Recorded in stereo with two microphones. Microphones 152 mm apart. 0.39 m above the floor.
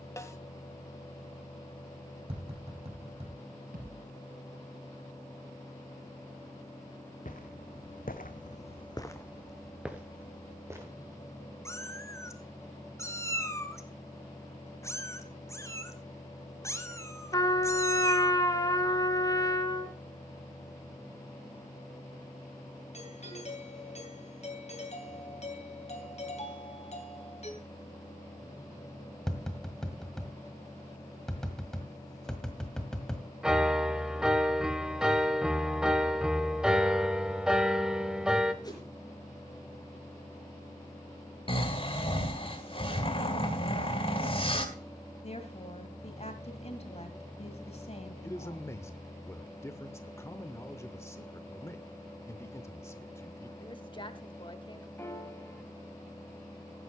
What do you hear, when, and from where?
0.2 s a snare drum: 20° left (ahead or behind), 1.1 m
2.3 s tapping: 40° right (ahead or behind), 5 m
3.7 s a thud: 70° right (ahead or behind), 3.5 m
7.2 s footsteps: 65° left (ahead or behind), 2.0 m; by 10.9 s 20° right (ahead or behind), 3 m
11.7 s a cat meowing: 20° left (ahead or behind), 1.2 m
17.3 s a trumpet: 25° left (ahead or behind), 1.4 m
22.9 s a doorbell: 50° left (ahead or behind), 3 m
29.3 s tapping: 5° left (ahead or behind), 1.7 m
33.4 s a piano: 5° right (ahead or behind), 0.9 m
38.6 s a whoosh: 30° left (ahead or behind), 5 m
41.5 s snoring: 40° left (ahead or behind), 1.7 m
45.2 s a woman speaking: 45° left (ahead or behind), 1.9 m
48.2 s a man speaking: 20° left (ahead or behind), 0.8 m
53.6 s a woman speaking: 35° left (ahead or behind), 1.0 m
55.0 s a piano: 15° left (ahead or behind), 1.6 m